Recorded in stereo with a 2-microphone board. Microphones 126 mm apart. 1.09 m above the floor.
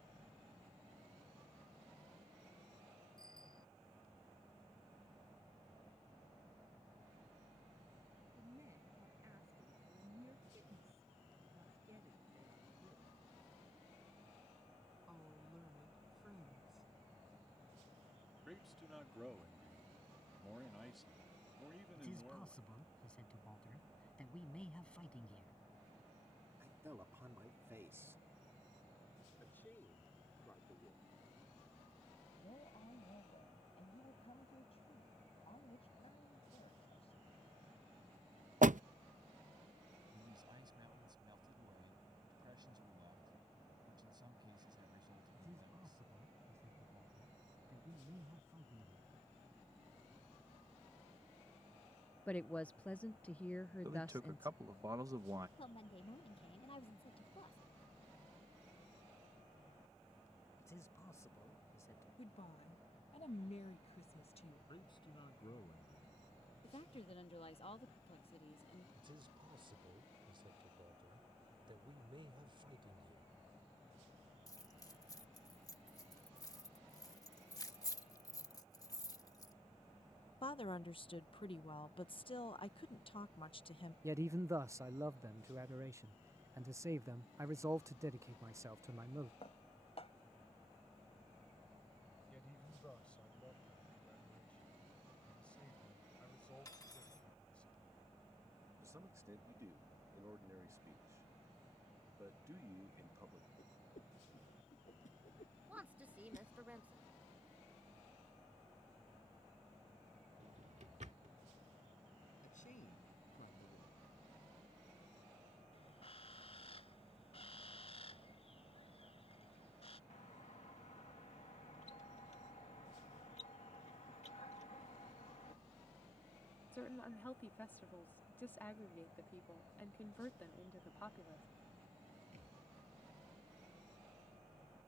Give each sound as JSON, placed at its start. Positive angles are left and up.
{"t": 3.2, "sound": "a bicycle bell", "side_deg": -30}
{"t": 8.3, "sound": "a woman speaking", "side_deg": -25}
{"t": 15.1, "sound": "a woman speaking", "side_deg": -5}
{"t": 18.5, "sound": "a man speaking", "side_deg": 0}
{"t": 21.9, "sound": "a man speaking", "side_deg": 10}
{"t": 26.6, "sound": "a man speaking", "side_deg": -20}
{"t": 29.4, "sound": "a man speaking", "side_deg": 15}
{"t": 32.4, "sound": "a man speaking", "side_deg": 50}
{"t": 38.6, "sound": "a door slam", "side_deg": -90}
{"t": 40.1, "sound": "a man speaking", "side_deg": -35}
{"t": 45.3, "sound": "a man speaking", "side_deg": -20}
{"t": 52.3, "sound": "a woman speaking", "side_deg": 10}
{"t": 53.8, "sound": "a man speaking", "side_deg": -30}
{"t": 55.6, "sound": "a woman speaking", "side_deg": 45}
{"t": 60.6, "sound": "a man speaking", "side_deg": 20}
{"t": 62.2, "sound": "a woman speaking", "side_deg": 50}
{"t": 64.7, "sound": "a man speaking", "side_deg": 40}
{"t": 66.6, "sound": "a woman speaking", "side_deg": 50}
{"t": 69.0, "sound": "a man speaking", "side_deg": -40}
{"t": 74.5, "sound": "keys jangling", "side_deg": 30}
{"t": 80.4, "sound": "a woman speaking", "side_deg": 45}
{"t": 84.0, "sound": "a man speaking", "side_deg": -25}
{"t": 89.4, "sound": "dishes clattering", "side_deg": 50}
{"t": 92.3, "sound": "a man speaking", "side_deg": 10}
{"t": 96.7, "sound": "cutlery clinking", "side_deg": 25}
{"t": 98.8, "sound": "a man speaking", "side_deg": -25}
{"t": 103.6, "sound": "a whoosh", "side_deg": 85}
{"t": 105.7, "sound": "a woman speaking", "side_deg": -10}
{"t": 110.4, "sound": "a drawer", "side_deg": -65}
{"t": 112.4, "sound": "a man speaking", "side_deg": 80}
{"t": 115.7, "sound": "a bird", "side_deg": 50}
{"t": 120.1, "sound": "a doorbell", "side_deg": 65}
{"t": 126.7, "sound": "a woman speaking", "side_deg": 15}
{"t": 132.3, "sound": "a thud", "side_deg": -60}